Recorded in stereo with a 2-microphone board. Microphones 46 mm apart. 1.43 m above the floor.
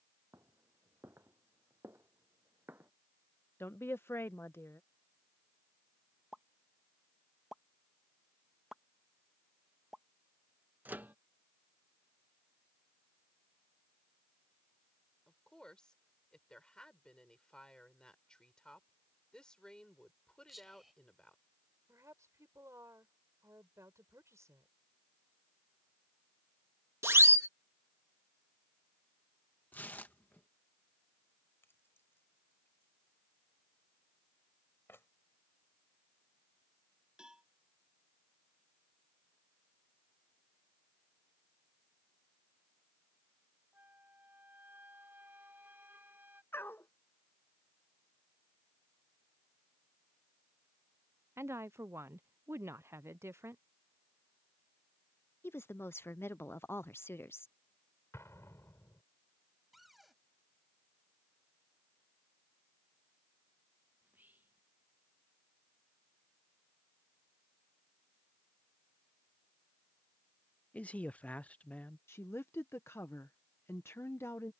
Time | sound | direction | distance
0.3 | footsteps | 65° right (ahead or behind) | ?
3.6 | a woman speaking | 55° left (ahead or behind) | ?
6.3 | a pop | 5° right (ahead or behind) | ?
10.8 | a microwave | 40° right (ahead or behind) | ?
15.3 | a woman speaking | 15° left (ahead or behind) | ?
20.5 | whispering | centre (ahead or behind) | ?
21.9 | a woman speaking | 80° right | ?
27.0 | a siren | 65° right (ahead or behind) | ?
29.7 | tearing paper | 35° left (ahead or behind) | ?
31.6 | keys jangling | 55° left (ahead or behind) | ?
37.2 | a cowbell | 15° right (ahead or behind) | ?
43.7 | a flute | 45° right (ahead or behind) | ?
46.5 | a dog barking | 50° left (ahead or behind) | ?
51.4 | a woman speaking | 60° right (ahead or behind) | ?
55.4 | a woman speaking | 55° left (ahead or behind) | ?
58.1 | an explosion | 65° left (ahead or behind) | ?
59.7 | a cupboard door | centre (ahead or behind) | ?
64.0 | whispering | 40° right (ahead or behind) | ?
70.7 | a man speaking | 30° left (ahead or behind) | ?
72.1 | a woman speaking | 60° left (ahead or behind) | ?